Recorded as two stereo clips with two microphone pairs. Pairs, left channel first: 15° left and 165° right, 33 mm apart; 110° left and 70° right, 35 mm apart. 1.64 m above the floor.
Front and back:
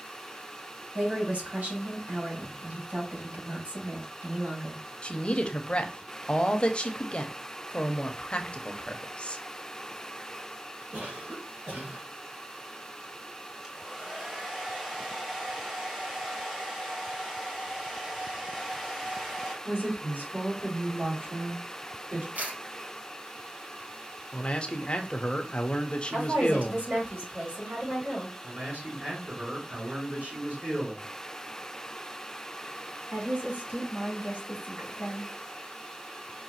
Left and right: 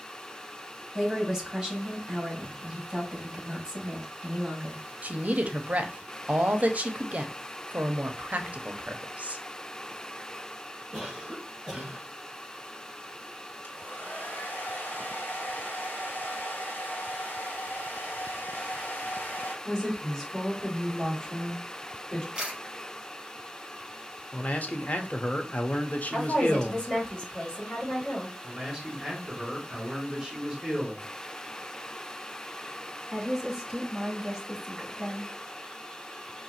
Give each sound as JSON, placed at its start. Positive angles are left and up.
{"t": 0.9, "sound": "a woman speaking", "azimuth_deg": -140, "distance_m": 2.0}
{"t": 5.0, "sound": "a woman speaking", "azimuth_deg": -35, "distance_m": 0.6}
{"t": 10.9, "sound": "a cough", "azimuth_deg": -135, "distance_m": 2.0}
{"t": 13.6, "sound": "a hair dryer", "azimuth_deg": 120, "distance_m": 1.5}
{"t": 19.6, "sound": "a woman speaking", "azimuth_deg": -160, "distance_m": 2.5}
{"t": 22.4, "sound": "a camera shutter", "azimuth_deg": -135, "distance_m": 3.0}
{"t": 24.3, "sound": "a man speaking", "azimuth_deg": 70, "distance_m": 0.7}
{"t": 26.1, "sound": "a woman speaking", "azimuth_deg": -175, "distance_m": 3.0}
{"t": 28.4, "sound": "a man speaking", "azimuth_deg": -150, "distance_m": 3.0}
{"t": 33.1, "sound": "a woman speaking", "azimuth_deg": -140, "distance_m": 2.5}